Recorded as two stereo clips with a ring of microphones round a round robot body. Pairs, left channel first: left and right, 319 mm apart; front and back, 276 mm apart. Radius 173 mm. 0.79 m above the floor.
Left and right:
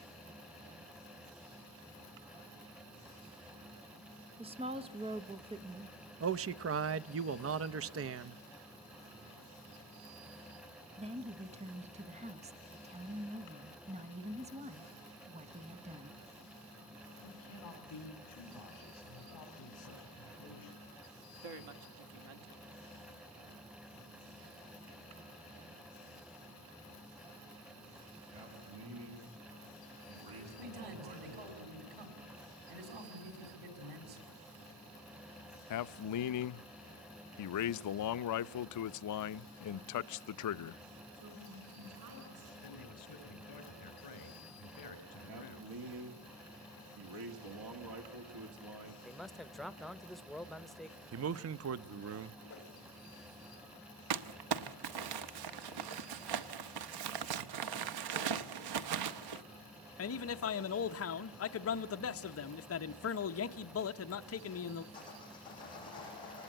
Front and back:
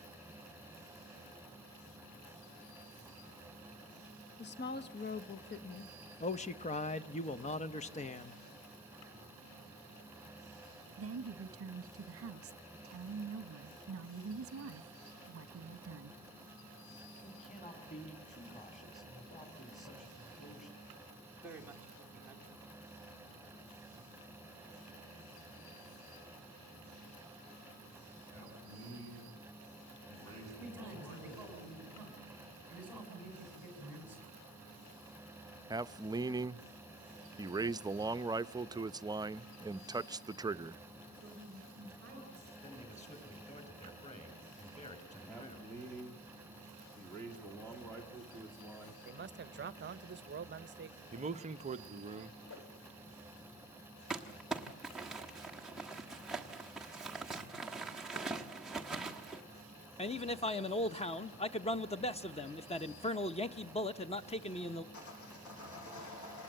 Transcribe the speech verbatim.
The smallest robe will fit me. Oh, she cried, you will not understand. Then he returned to the house, telling no one, not even his wife, what he had done. You cannot be too cautious about these such conclusions. Very much fundamental. Three times when they call it when you come, it is often used to forget to answer. Half leaning, he raised the long rifle to its line and touched the trigger. Must have dropped onto this world by mistake. He motioned toward the room. And even if I am an old hound, I could run with the best of them if that infernal Yankee bullet had not taken me in the...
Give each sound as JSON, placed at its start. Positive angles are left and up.
{"t": 4.4, "sound": "a woman speaking", "azimuth_deg": -25, "distance_m": 1.0}
{"t": 6.2, "sound": "a man speaking", "azimuth_deg": -60, "distance_m": 0.7}
{"t": 11.0, "sound": "a woman speaking", "azimuth_deg": -155, "distance_m": 1.1}
{"t": 17.2, "sound": "a man speaking", "azimuth_deg": 65, "distance_m": 3.5}
{"t": 21.4, "sound": "a woman speaking", "azimuth_deg": -95, "distance_m": 1.9}
{"t": 28.3, "sound": "a man speaking", "azimuth_deg": -80, "distance_m": 8.0}
{"t": 30.6, "sound": "a man speaking", "azimuth_deg": -95, "distance_m": 7.0}
{"t": 35.7, "sound": "a man speaking", "azimuth_deg": 105, "distance_m": 0.6}
{"t": 41.1, "sound": "a woman speaking", "azimuth_deg": -120, "distance_m": 5.0}
{"t": 42.6, "sound": "a man speaking", "azimuth_deg": 65, "distance_m": 5.5}
{"t": 45.3, "sound": "a man speaking", "azimuth_deg": -85, "distance_m": 2.0}
{"t": 49.0, "sound": "a man speaking", "azimuth_deg": 180, "distance_m": 0.8}
{"t": 51.1, "sound": "a man speaking", "azimuth_deg": -120, "distance_m": 0.7}
{"t": 52.4, "sound": "a whoosh", "azimuth_deg": 40, "distance_m": 2.5}
{"t": 54.1, "sound": "crumpling", "azimuth_deg": -90, "distance_m": 1.1}
{"t": 60.0, "sound": "a man speaking", "azimuth_deg": 65, "distance_m": 0.9}
{"t": 64.9, "sound": "sawing", "azimuth_deg": 15, "distance_m": 8.0}